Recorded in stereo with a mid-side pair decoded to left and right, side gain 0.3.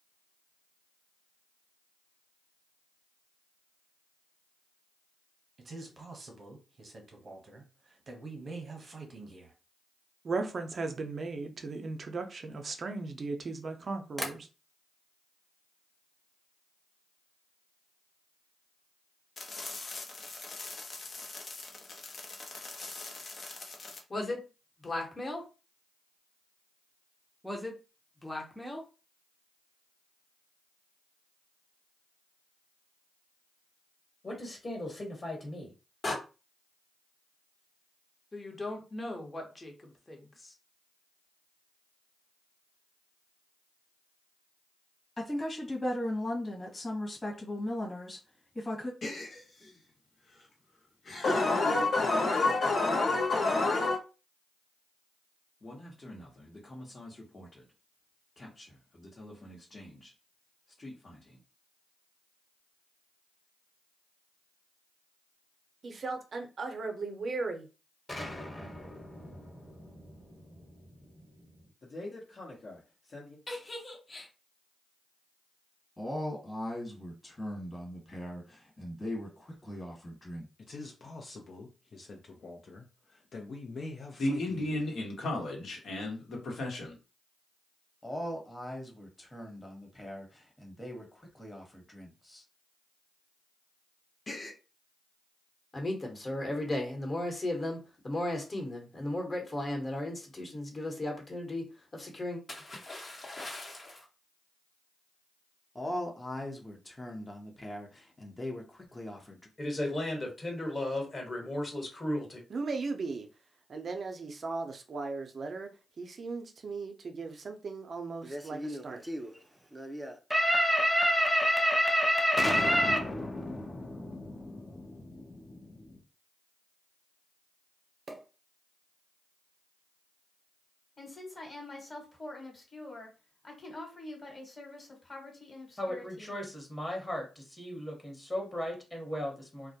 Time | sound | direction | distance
5.6 | a man speaking | 55° right | 0.9 m
10.2 | a woman speaking | 55° right | 0.5 m
14.2 | tapping | straight ahead | 0.8 m
19.4 | frying | 50° left | 0.7 m
24.1 | a man speaking | 40° left | 1.1 m
27.4 | a man speaking | straight ahead | 0.7 m
34.2 | a man speaking | 35° left | 1.2 m
36.0 | a door slam | 45° left | 1.1 m
38.3 | a woman speaking | 30° left | 0.9 m
45.2 | a woman speaking | 30° left | 1.4 m
49.0 | a gasp | 65° left | 1.2 m
51.2 | an alarm | 60° left | 1.1 m
55.6 | a man speaking | 35° left | 0.9 m
65.8 | a woman speaking | 60° right | 0.6 m
68.1 | an explosion | 30° left | 1.2 m
71.8 | a man speaking | 50° left | 0.9 m
73.5 | a giggle | 35° left | 0.9 m
76.0 | a man speaking | 25° left | 1.5 m
80.6 | a man speaking | 60° left | 0.5 m
84.2 | a man speaking | 70° left | 1.0 m
88.0 | a man speaking | 15° left | 1.1 m
94.3 | a gasp | 35° left | 0.9 m
95.7 | a man speaking | 35° left | 1.1 m
102.5 | a splash | 40° left | 1.0 m
105.8 | a man speaking | 20° left | 0.7 m
109.6 | a man speaking | 35° left | 1.2 m
112.5 | a man speaking | 60° right | 0.5 m
118.2 | a man speaking | 15° right | 0.6 m
120.3 | a scream | 5° right | 0.9 m
122.4 | an explosion | 25° left | 0.6 m
128.1 | a pop | 40° right | 0.7 m
131.0 | a woman speaking | 25° left | 1.2 m
135.8 | a woman speaking | 15° left | 1.0 m